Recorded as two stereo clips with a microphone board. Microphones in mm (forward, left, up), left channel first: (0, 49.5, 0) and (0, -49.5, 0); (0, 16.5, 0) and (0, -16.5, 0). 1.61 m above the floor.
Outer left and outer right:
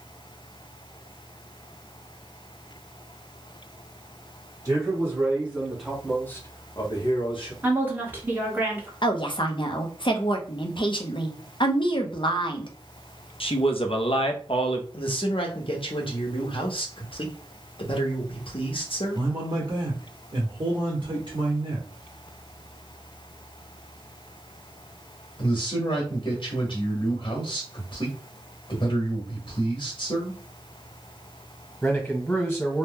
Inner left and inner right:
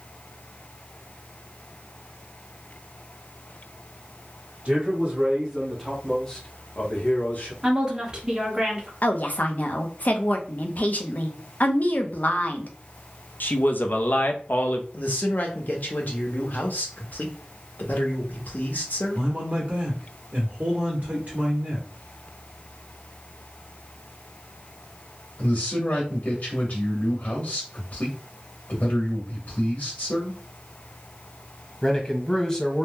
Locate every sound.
4.7 s a man speaking: 30° right (ahead or behind), 1.4 m; by 7.5 s 60° left (ahead or behind), 1.1 m
7.6 s a woman speaking: 20° right (ahead or behind), 1.3 m
9.0 s a woman speaking: 55° left (ahead or behind), 0.6 m
13.4 s a man speaking: 70° left (ahead or behind), 0.6 m
14.9 s a man speaking: 65° left (ahead or behind), 0.9 m
19.1 s a man speaking: 45° right (ahead or behind), 1.2 m
25.4 s a man speaking: 55° left (ahead or behind), 1.0 m
31.8 s a man speaking: 20° left (ahead or behind), 1.2 m